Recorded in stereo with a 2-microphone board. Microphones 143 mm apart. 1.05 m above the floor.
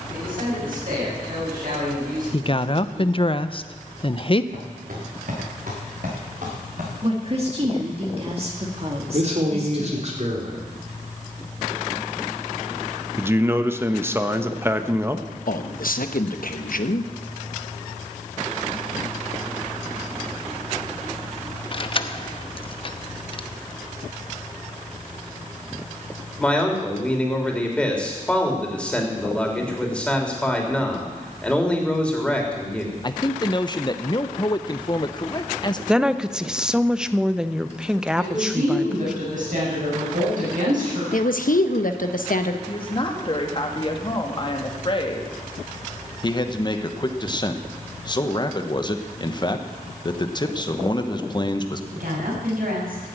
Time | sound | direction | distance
0.1 | a man speaking | 75° right (ahead or behind) | 9.5 m
2.3 | a woman speaking | 40° left (ahead or behind) | 0.7 m
4.5 | footsteps | 70° right (ahead or behind) | 7 m
7.0 | a woman speaking | 45° right (ahead or behind) | 2 m
9.1 | a man speaking | 50° right (ahead or behind) | 3.5 m
13.2 | a man speaking | 15° right (ahead or behind) | 1.0 m
15.5 | a man speaking | 80° left | 1.0 m
21.7 | keys jangling | 35° left (ahead or behind) | 0.8 m
26.4 | a man speaking | 10° left (ahead or behind) | 3 m
33.0 | a man speaking | 30° left (ahead or behind) | 0.5 m
35.9 | a woman speaking | 5° right (ahead or behind) | 0.6 m
38.1 | a woman speaking | 65° right (ahead or behind) | 8.5 m
41.1 | a woman speaking | 75° left (ahead or behind) | 1.1 m
42.7 | a woman speaking | 35° left (ahead or behind) | 2 m
46.2 | a man speaking | 30° left (ahead or behind) | 1.1 m
51.9 | a woman speaking | 85° right | 6 m